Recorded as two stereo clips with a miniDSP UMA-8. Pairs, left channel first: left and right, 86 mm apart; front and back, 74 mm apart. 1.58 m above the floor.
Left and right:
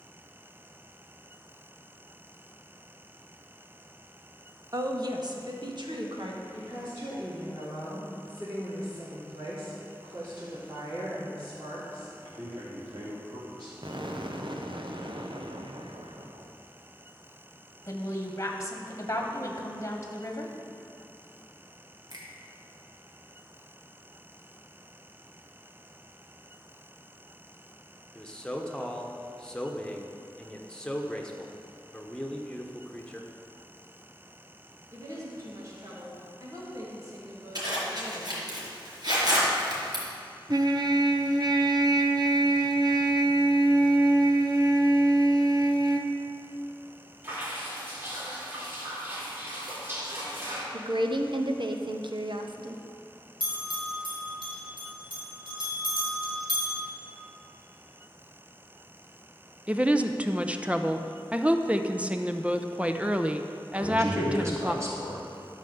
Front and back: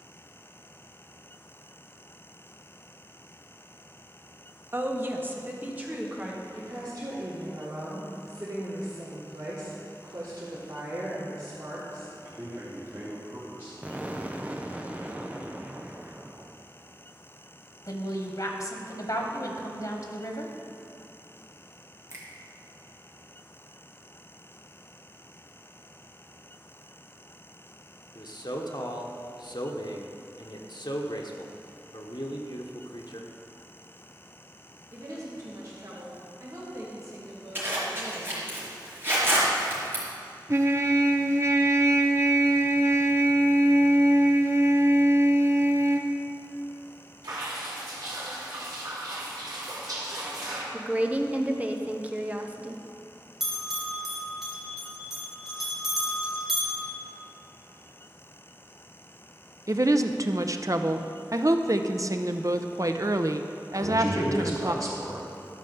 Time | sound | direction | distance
4.7 | a woman speaking | 125° right | 1.0 m
6.5 | a woman speaking | 150° right | 3.5 m
12.2 | a man speaking | 120° right | 3 m
13.8 | an explosion | 110° right | 0.8 m
17.9 | a woman speaking | 30° left | 1.1 m
22.1 | a finger snap | 130° right | 1.8 m
28.1 | a man speaking | 10° left | 1.2 m
34.9 | a woman speaking | 140° right | 2.5 m
37.5 | a zipper | 120° right | 4 m
40.5 | a trumpet | 130° right | 0.7 m
47.2 | dripping | 150° right | 3.5 m
50.7 | a woman speaking | 110° right | 0.8 m
53.4 | a bell | 95° right | 4 m
59.7 | a woman speaking | 160° right | 0.6 m
63.7 | a man speaking | 145° right | 2.5 m